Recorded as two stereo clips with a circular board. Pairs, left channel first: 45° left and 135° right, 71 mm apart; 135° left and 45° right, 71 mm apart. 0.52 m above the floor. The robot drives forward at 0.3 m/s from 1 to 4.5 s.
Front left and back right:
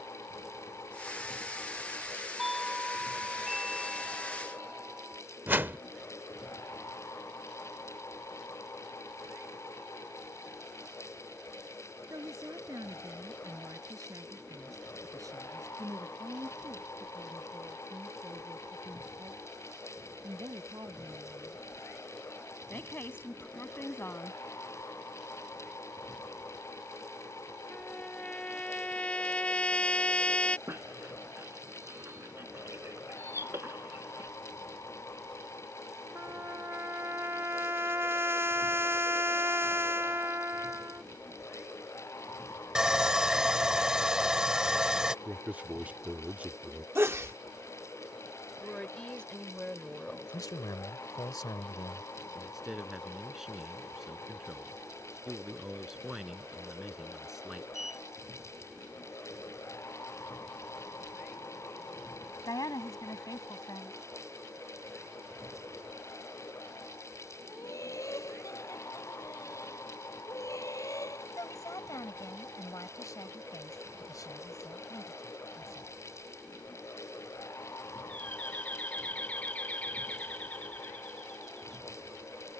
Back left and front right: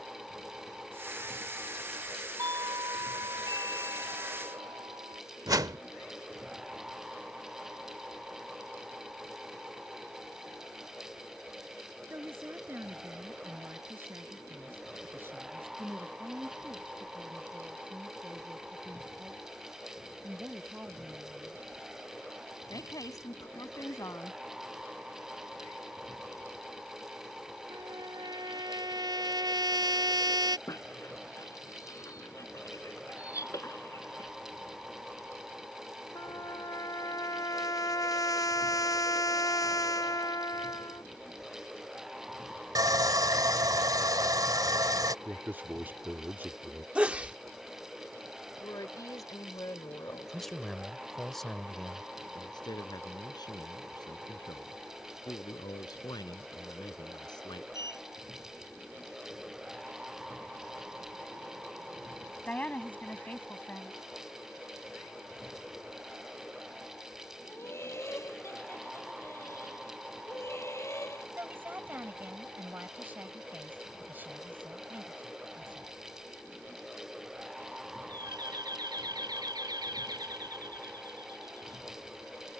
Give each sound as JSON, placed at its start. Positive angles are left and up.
{"t": 2.4, "sound": "a doorbell", "azimuth_deg": -50}
{"t": 5.5, "sound": "a whoosh", "azimuth_deg": -75}
{"t": 12.1, "sound": "a woman speaking", "azimuth_deg": -100}
{"t": 15.8, "sound": "a woman speaking", "azimuth_deg": -115}
{"t": 22.7, "sound": "a woman speaking", "azimuth_deg": 100}
{"t": 27.7, "sound": "a trumpet", "azimuth_deg": -30}
{"t": 30.7, "sound": "a squeak", "azimuth_deg": 175}
{"t": 36.1, "sound": "a trumpet", "azimuth_deg": 170}
{"t": 42.8, "sound": "sawing", "azimuth_deg": -55}
{"t": 45.2, "sound": "a man speaking", "azimuth_deg": -85}
{"t": 47.0, "sound": "a sneeze", "azimuth_deg": -110}
{"t": 48.6, "sound": "a woman speaking", "azimuth_deg": 115}
{"t": 50.3, "sound": "a man speaking", "azimuth_deg": 50}
{"t": 52.4, "sound": "a man speaking", "azimuth_deg": 140}
{"t": 57.7, "sound": "a sliding door", "azimuth_deg": -50}
{"t": 62.5, "sound": "a woman speaking", "azimuth_deg": 70}
{"t": 67.5, "sound": "laughter", "azimuth_deg": 85}
{"t": 71.4, "sound": "a woman speaking", "azimuth_deg": 15}
{"t": 78.1, "sound": "a bird", "azimuth_deg": -25}